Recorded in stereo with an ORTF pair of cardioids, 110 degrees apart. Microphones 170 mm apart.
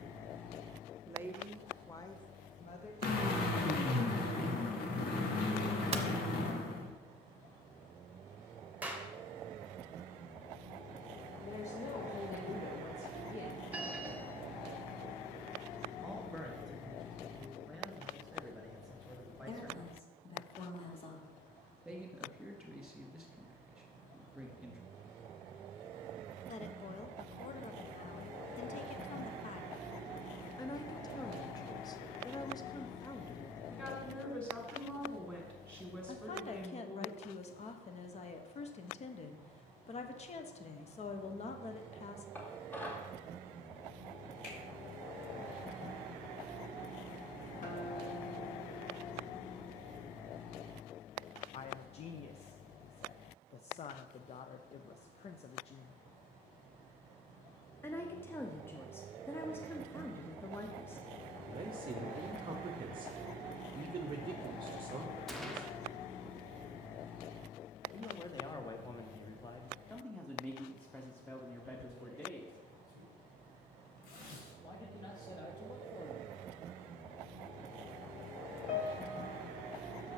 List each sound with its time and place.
1.1 s a woman speaking: 20° right, 0.6 m; by 2.9 s 45° left, 1.1 m
3.0 s a drill: 65° left, 2 m
5.9 s hammering: 40° right, 1.0 m
8.8 s a clap: 10° right, 1.2 m
11.4 s a woman speaking: 40° left, 1.2 m
13.7 s a bell: 10° right, 1.5 m
16.0 s a man speaking: 5° right, 1.9 m
19.4 s a woman speaking: 35° left, 2 m
21.9 s a man speaking: 5° right, 2.5 m
26.5 s a woman speaking: 45° left, 1.0 m
30.6 s a woman speaking: 25° left, 1.0 m
33.7 s a woman speaking: 5° left, 2.5 m
36.1 s a woman speaking: 40° left, 1.2 m
42.4 s dishes clattering: 10° left, 2.5 m
44.4 s a finger snap: 70° left, 4 m
47.6 s a guitar: 50° left, 2 m
51.5 s a man speaking: 40° left, 0.5 m
57.8 s a woman speaking: 15° left, 0.8 m
61.4 s a man speaking: 30° right, 0.8 m
65.3 s a gunshot: straight ahead, 1.0 m
67.9 s a man speaking: 25° left, 1.4 m
69.9 s a man speaking: 5° left, 1.1 m
71.6 s tearing paper: 65° left, 4 m
74.6 s a man speaking: 25° left, 1.3 m
78.7 s a piano: 45° left, 1.5 m